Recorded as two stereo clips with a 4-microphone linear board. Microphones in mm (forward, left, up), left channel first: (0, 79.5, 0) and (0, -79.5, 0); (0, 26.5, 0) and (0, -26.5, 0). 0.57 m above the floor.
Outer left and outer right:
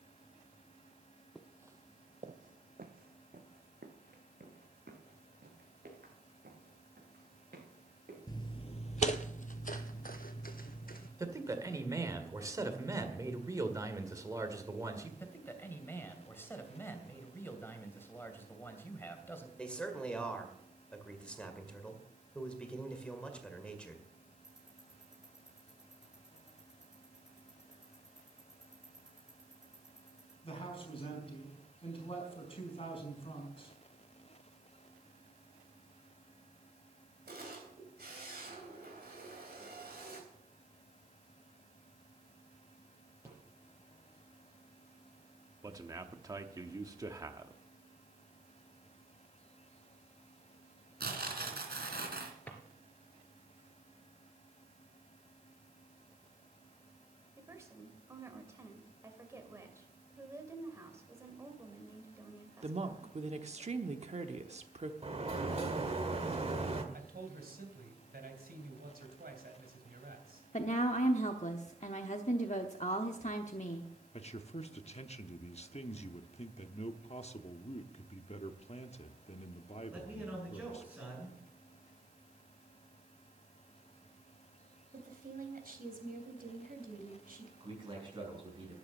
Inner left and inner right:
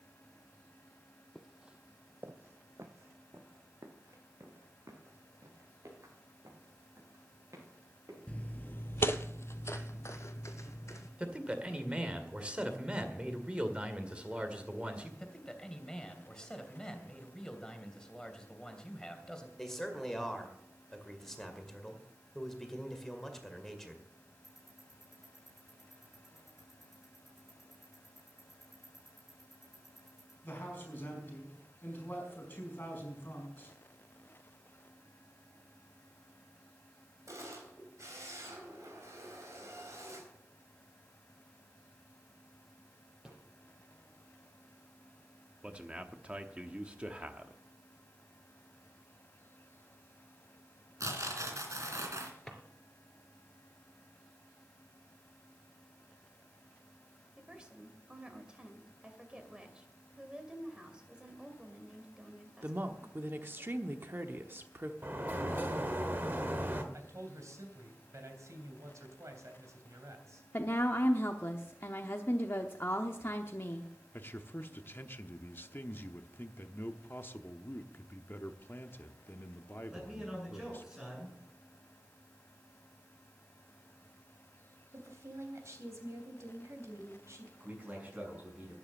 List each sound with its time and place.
1.4 s footsteps: centre (ahead or behind), 1.1 m; by 8.2 s 80° right, 7 m
8.3 s footsteps: 25° left (ahead or behind), 0.6 m; by 11.1 s 65° left (ahead or behind), 1.8 m
11.2 s a man speaking: 20° right (ahead or behind), 2 m
15.2 s a man speaking: 15° left (ahead or behind), 2.5 m
19.6 s a man speaking: 5° left (ahead or behind), 1.9 m
24.4 s ticking: 5° right (ahead or behind), 8 m
30.4 s a man speaking: 35° left (ahead or behind), 5 m
37.3 s a camera shutter: 70° right (ahead or behind), 4 m
43.2 s a rattle: 20° right (ahead or behind), 7.5 m
45.6 s a man speaking: 20° right (ahead or behind), 1.0 m
51.0 s tearing paper: 80° right, 2.5 m
52.5 s a drawer: 10° left (ahead or behind), 2 m
57.4 s a woman speaking: 15° right (ahead or behind), 2.5 m
62.6 s a woman speaking: 45° right (ahead or behind), 0.9 m
65.0 s a sliding door: 40° right (ahead or behind), 1.6 m
66.9 s a man speaking: 70° right (ahead or behind), 3 m
70.5 s a woman speaking: 45° left (ahead or behind), 0.9 m
74.1 s a man speaking: 40° left (ahead or behind), 0.9 m
79.9 s a man speaking: 10° right (ahead or behind), 8.5 m
84.9 s a woman speaking: 65° right (ahead or behind), 3 m
87.6 s a man speaking: 30° right (ahead or behind), 6.5 m